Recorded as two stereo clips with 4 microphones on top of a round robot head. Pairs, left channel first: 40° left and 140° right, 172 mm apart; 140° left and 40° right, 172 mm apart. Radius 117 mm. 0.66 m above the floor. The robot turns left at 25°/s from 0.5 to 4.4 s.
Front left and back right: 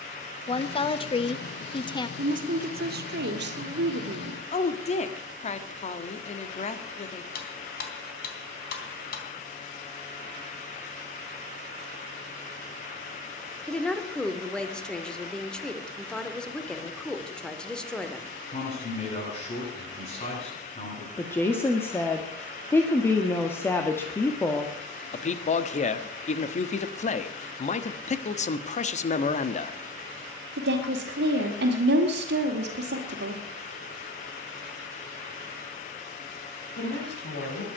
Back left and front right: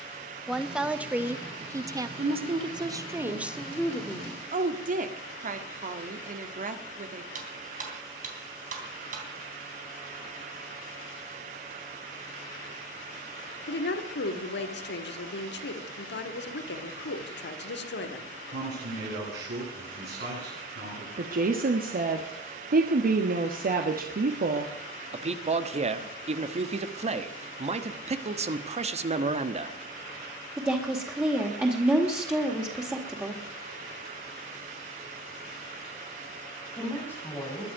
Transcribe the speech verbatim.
One fell a tree, he tamped. You must think it so strange, so rude of me. Oh, Dick, cried Polly in a breath with a He did not approve of the way the strangers were being treated, and thought it was wicked and cruel to try to destroy them. Thompson made out a short and concise account of But Jason said, they can be no savage people. A peat bog here, even a few feet of clay, might have pickled some precious memoranda. The deck was clear, and no stir was perceptible. The next morning,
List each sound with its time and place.
0.5 s a woman speaking: 45° left, 1.1 m; by 2.1 s 5° left, 1.1 m
2.2 s a woman speaking: 95° right, 2 m; by 4.4 s 150° right, 2 m
4.5 s a woman speaking: 5° right, 1.5 m
7.3 s cutlery clinking: 5° left, 3.5 m
13.7 s a woman speaking: 125° left, 1.8 m
18.5 s a man speaking: 15° right, 10 m
21.2 s a woman speaking: 30° right, 1.6 m
25.1 s a man speaking: 5° left, 1.4 m
30.6 s a woman speaking: 120° right, 2 m
36.8 s a woman speaking: 60° left, 5 m